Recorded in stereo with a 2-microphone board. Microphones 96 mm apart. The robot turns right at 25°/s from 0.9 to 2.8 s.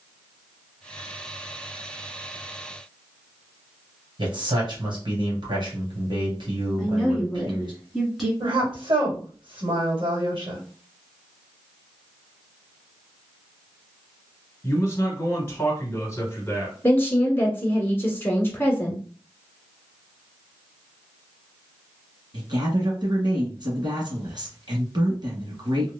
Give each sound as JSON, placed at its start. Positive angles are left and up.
{"t": 4.2, "sound": "a man speaking", "side_deg": -55, "distance_m": 2.0}
{"t": 6.8, "sound": "a woman speaking", "side_deg": -5, "distance_m": 1.7}
{"t": 8.4, "sound": "a woman speaking", "side_deg": -60, "distance_m": 1.9}
{"t": 14.6, "sound": "a man speaking", "side_deg": 25, "distance_m": 1.3}
{"t": 16.8, "sound": "a woman speaking", "side_deg": 20, "distance_m": 1.1}
{"t": 22.3, "sound": "a woman speaking", "side_deg": -50, "distance_m": 1.8}